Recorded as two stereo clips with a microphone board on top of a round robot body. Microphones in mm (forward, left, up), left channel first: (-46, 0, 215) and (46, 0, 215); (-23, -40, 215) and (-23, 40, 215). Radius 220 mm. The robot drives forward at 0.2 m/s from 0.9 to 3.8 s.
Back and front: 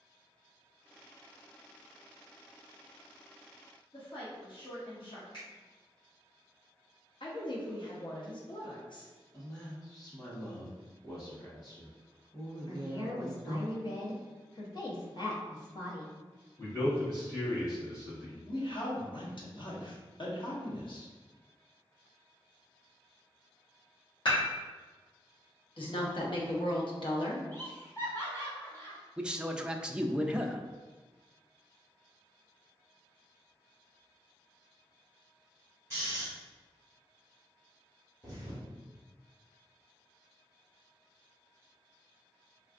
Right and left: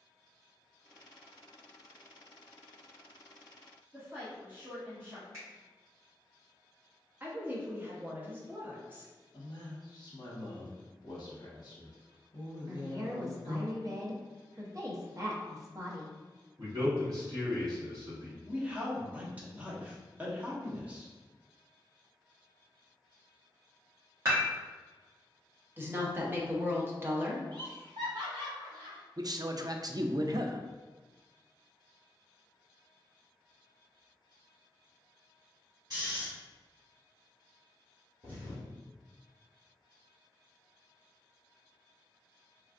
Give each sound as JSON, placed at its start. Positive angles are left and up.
{"t": 3.9, "sound": "a woman speaking", "azimuth_deg": 160, "distance_m": 1.1}
{"t": 5.3, "sound": "a finger snap", "azimuth_deg": 145, "distance_m": 1.5}
{"t": 7.2, "sound": "a woman speaking", "azimuth_deg": 155, "distance_m": 0.9}
{"t": 9.3, "sound": "a man speaking", "azimuth_deg": -130, "distance_m": 1.0}
{"t": 12.7, "sound": "a woman speaking", "azimuth_deg": 140, "distance_m": 0.8}
{"t": 16.6, "sound": "a man speaking", "azimuth_deg": 135, "distance_m": 1.9}
{"t": 18.4, "sound": "a man speaking", "azimuth_deg": 160, "distance_m": 1.1}
{"t": 24.2, "sound": "dishes clattering", "azimuth_deg": 145, "distance_m": 1.0}
{"t": 25.8, "sound": "a woman speaking", "azimuth_deg": 150, "distance_m": 0.9}
{"t": 27.5, "sound": "laughter", "azimuth_deg": 115, "distance_m": 1.1}
{"t": 29.2, "sound": "a man speaking", "azimuth_deg": 75, "distance_m": 0.5}
{"t": 35.9, "sound": "snoring", "azimuth_deg": 115, "distance_m": 0.9}
{"t": 38.2, "sound": "a thud", "azimuth_deg": 90, "distance_m": 0.8}